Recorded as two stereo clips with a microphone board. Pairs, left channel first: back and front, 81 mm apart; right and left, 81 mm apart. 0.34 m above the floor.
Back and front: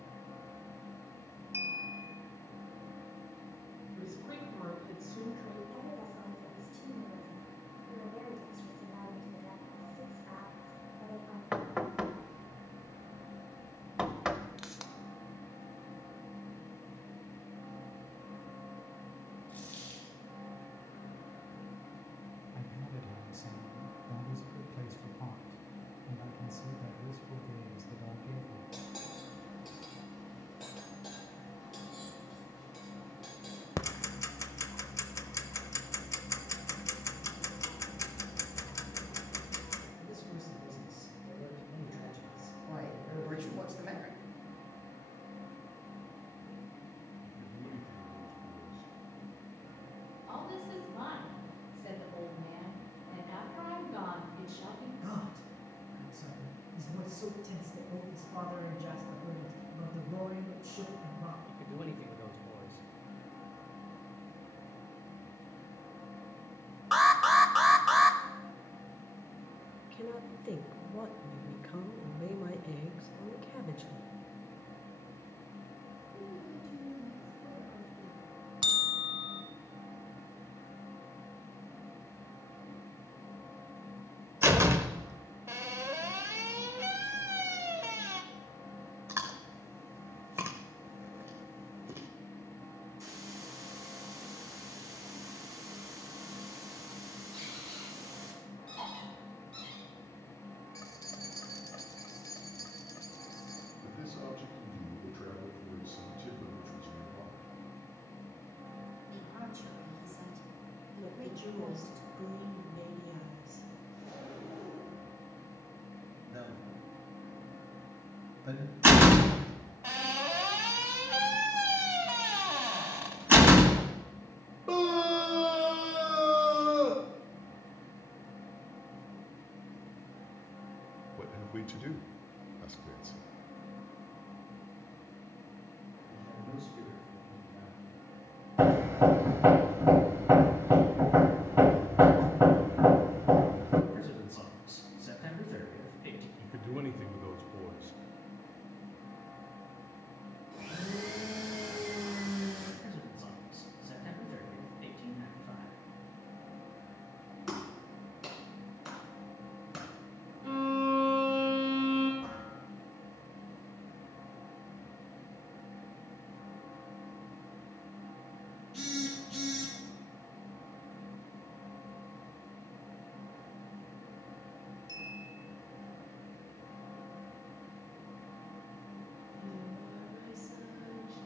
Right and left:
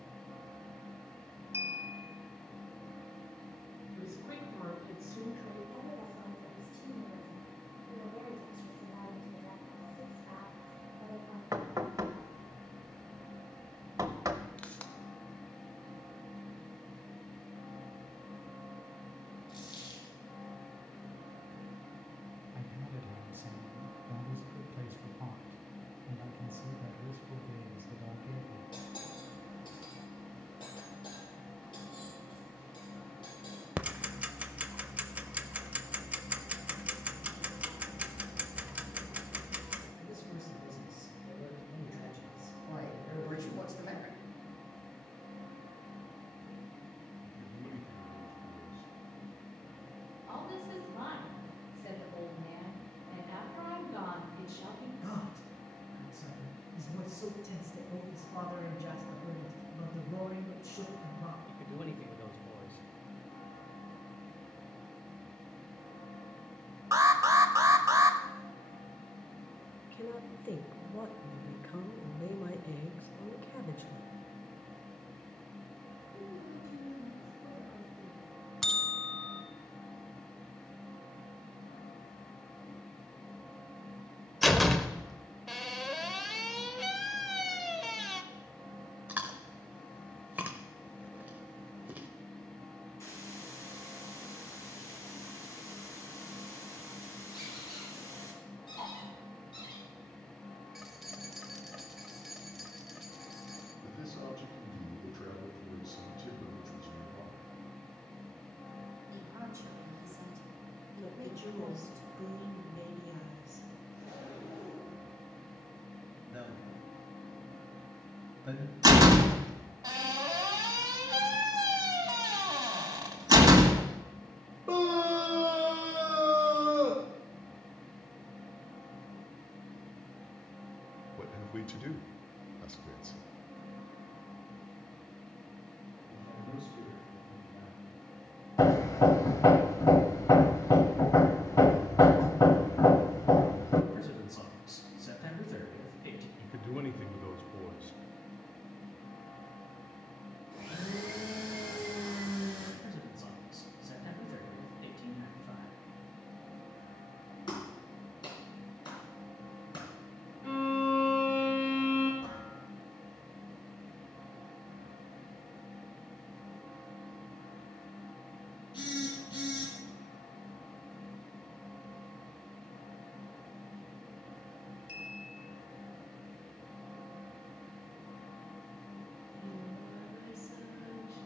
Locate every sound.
1.5 s a clink: 45° left, 0.7 m
4.0 s a woman speaking: 135° right, 4.5 m
5.7 s a woman speaking: 95° right, 4 m
11.5 s knocking: 75° left, 0.7 m
14.6 s a pop: 75° right, 0.8 m
19.5 s a dropped coin: 110° right, 2 m
22.5 s a man speaking: 145° left, 1.4 m
28.7 s cutlery clinking: 90° right, 5 m
33.8 s ticking: 155° left, 0.5 m
40.0 s a man speaking: 135° right, 4.5 m
42.7 s a man speaking: 70° right, 3 m
47.2 s a man speaking: 145° right, 3 m
50.3 s a woman speaking: 135° right, 5.5 m
55.0 s a man speaking: 45° right, 4 m
61.5 s a man speaking: 145° right, 1.1 m
66.9 s an alarm: 90° left, 0.9 m
69.9 s a woman speaking: 125° right, 0.9 m
76.1 s a woman speaking: 140° right, 2.5 m
78.6 s a bell: 5° right, 0.6 m
84.4 s a door slam: 5° right, 0.7 m
89.1 s chewing: 35° left, 0.9 m
93.0 s a hiss: 40° right, 2.5 m
97.3 s a squeak: 105° right, 4.5 m
98.8 s a whoosh: 115° right, 4.5 m
100.8 s keys jangling: 175° left, 0.9 m
103.8 s a man speaking: 120° right, 4 m
109.1 s a woman speaking: 45° left, 2 m
111.0 s a woman speaking: 140° right, 3 m
113.9 s a zipper: 125° right, 6.5 m
116.3 s a man speaking: 20° left, 2 m
118.8 s a door slam: 55° left, 1.6 m
124.7 s a scream: 70° left, 1.3 m
131.2 s a man speaking: 145° right, 0.8 m
136.0 s a man speaking: 90° right, 5 m
138.6 s hammering: 50° right, 0.7 m
143.9 s a man speaking: 125° right, 3 m
146.4 s a man speaking: 35° right, 0.9 m
150.5 s a blender: 95° right, 5.5 m
152.8 s a man speaking: 115° right, 3 m
157.5 s a clap: 90° right, 4 m
160.4 s a violin: 25° right, 3 m
162.2 s dishes clattering: 115° right, 5.5 m
168.7 s a phone buzzing: 95° right, 4.5 m
174.9 s a clink: 20° left, 1.3 m
179.1 s singing: 40° right, 3 m